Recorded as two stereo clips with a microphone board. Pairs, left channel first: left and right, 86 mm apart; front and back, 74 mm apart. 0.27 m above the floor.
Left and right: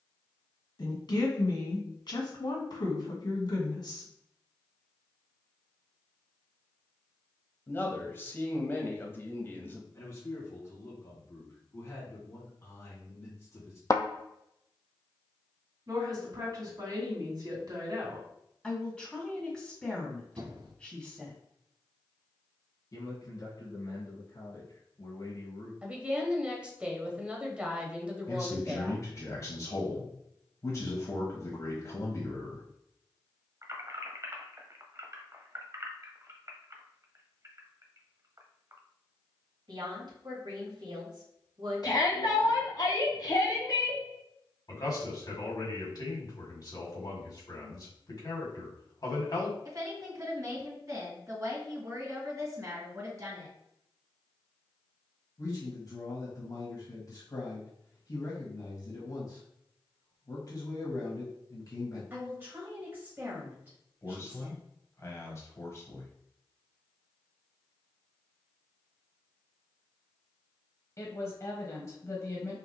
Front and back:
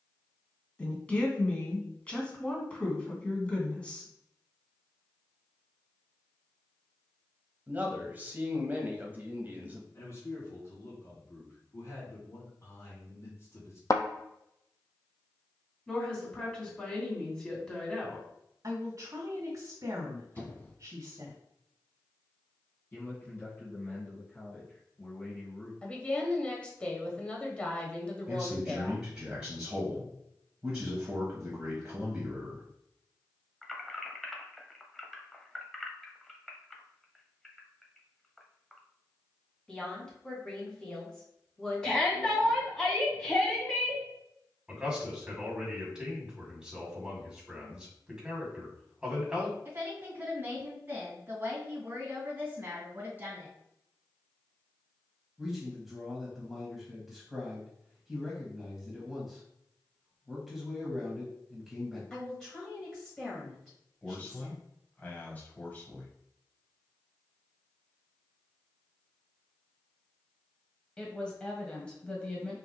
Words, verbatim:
Then give me just one proof of your goodness." Another, seeing many of the Indians and it was fearful to look on the brute, who had but one eye in the midst of his. Nor has the practice by any means yet died out. "I will try an experiment," she said. Gimlet conducted the men to the cottage, where Lady Ruth. I began the next day with another dive into the Roman bath. It's a journey to Jackson's Hole, which is a fork of the Great Columbia River. Beyond were green fields, woods. Ten dollars? Are you kidding me? Augustus had already obtained for himself among his friends the character of an eloquent. If anything could have made him thin, the way he worried over this matter would have done it. Reaching the draw that the miners had described, he recognized it at once, worked his way around it, and came back. "I will try an experiment." "Porcelain?" I asked hoarsely. It was evident that the admit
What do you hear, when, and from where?
0.8 s a woman speaking: 70° left, 1.8 m
7.7 s a man speaking: 135° left, 1.1 m
9.9 s a man speaking: 40° left, 2.5 m
13.9 s a thud: 40° left, 0.8 m
15.9 s a woman speaking: 75° right, 2.5 m
18.6 s a woman speaking: 170° left, 1.9 m
20.4 s a squeak: 70° right, 0.9 m
22.9 s a man speaking: 55° left, 2.0 m
25.8 s a woman speaking: 45° right, 1.0 m
28.3 s a man speaking: 110° left, 1.2 m
33.6 s keys jangling: 90° right, 0.7 m
39.7 s a woman speaking: 80° right, 2 m
41.8 s a shout: 75° left, 2 m
44.7 s a man speaking: 105° left, 1.9 m
49.6 s a woman speaking: 125° right, 2.5 m
55.4 s a man speaking: 95° left, 1.5 m
62.1 s a woman speaking: 70° right, 1.6 m
64.0 s a man speaking: 55° left, 1.4 m
71.0 s a woman speaking: 70° left, 1.2 m